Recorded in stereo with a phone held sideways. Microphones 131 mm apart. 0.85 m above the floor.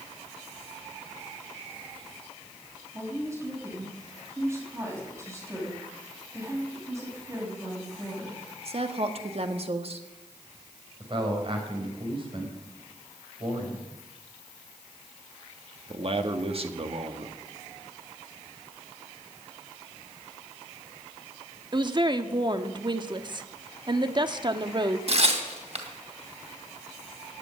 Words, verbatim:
While he was looking, he was surprised that she stood. Her handkerchief was filled with water. Serve hot with lemon sauce. A fellow acting policeman. Why? The latter listened no longer. It was very warm and windless, and the dust on the road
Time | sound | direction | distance
2.9 | a woman speaking | 20° right (ahead or behind) | 6 m
8.7 | a woman speaking | 50° right (ahead or behind) | 1.7 m
11.0 | a man speaking | 40° right (ahead or behind) | 5 m
15.9 | a man speaking | 50° right (ahead or behind) | 1.8 m
21.7 | a woman speaking | 35° right (ahead or behind) | 1.3 m
25.1 | tearing paper | 55° right (ahead or behind) | 2.5 m